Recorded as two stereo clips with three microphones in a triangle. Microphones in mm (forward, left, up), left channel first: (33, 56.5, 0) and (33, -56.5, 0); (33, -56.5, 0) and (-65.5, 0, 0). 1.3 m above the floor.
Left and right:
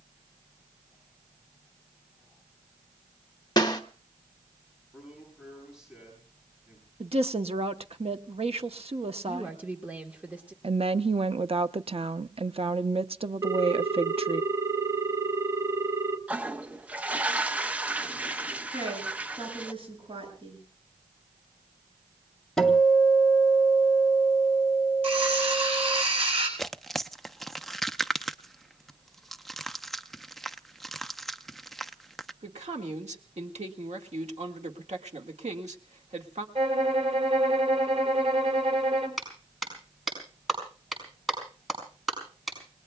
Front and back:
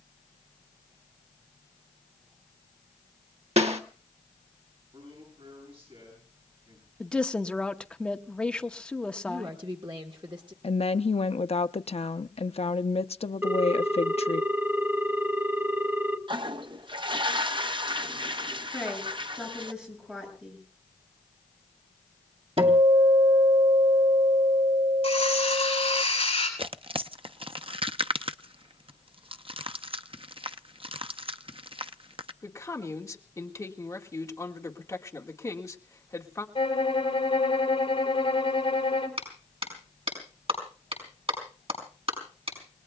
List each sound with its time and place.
3.6 s a snare drum: 140° left, 1.4 m
4.9 s a man speaking: 175° right, 9.5 m
7.0 s a woman speaking: 115° right, 1.0 m
9.2 s a woman speaking: 165° right, 1.4 m
10.6 s a woman speaking: 60° right, 0.6 m
13.4 s a ringtone: 140° right, 0.8 m
16.3 s a toilet flushing: 165° right, 0.7 m
18.7 s a woman speaking: 125° right, 8.5 m
22.6 s a guitar: 175° left, 2 m
25.0 s cutlery clinking: 60° right, 6 m
26.6 s tearing paper: straight behind, 0.5 m
32.4 s a man speaking: 95° right, 1.8 m
36.5 s a violin: 65° right, 4 m
39.2 s a clap: straight behind, 6 m